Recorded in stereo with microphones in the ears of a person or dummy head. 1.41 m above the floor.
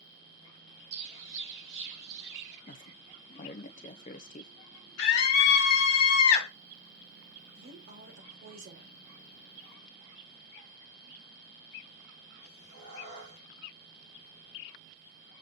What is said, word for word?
I wanted Nick to go through his teeth. You are a poisoner.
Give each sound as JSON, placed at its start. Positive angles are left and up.
{"t": 0.9, "sound": "a bird", "side_deg": -70, "distance_m": 4.0}
{"t": 2.7, "sound": "a woman speaking", "side_deg": 40, "distance_m": 1.0}
{"t": 5.0, "sound": "a scream", "side_deg": 60, "distance_m": 1.6}
{"t": 7.5, "sound": "a woman speaking", "side_deg": -75, "distance_m": 3.5}
{"t": 12.4, "sound": "a cat meowing", "side_deg": -80, "distance_m": 3.5}